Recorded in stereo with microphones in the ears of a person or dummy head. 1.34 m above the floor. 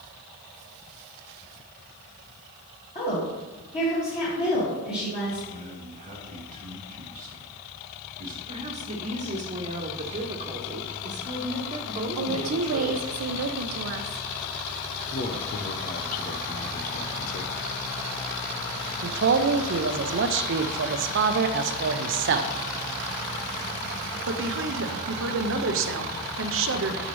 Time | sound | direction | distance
3.0 | a woman speaking | 35° left (ahead or behind) | 2 m
5.5 | a man speaking | 40° right (ahead or behind) | 2 m
8.5 | a woman speaking | 30° right (ahead or behind) | 1.0 m
12.2 | a woman speaking | 65° right (ahead or behind) | 0.5 m
15.1 | a man speaking | 50° left (ahead or behind) | 0.7 m
19.0 | a man speaking | 55° right (ahead or behind) | 0.6 m
24.3 | a woman speaking | 60° right (ahead or behind) | 0.8 m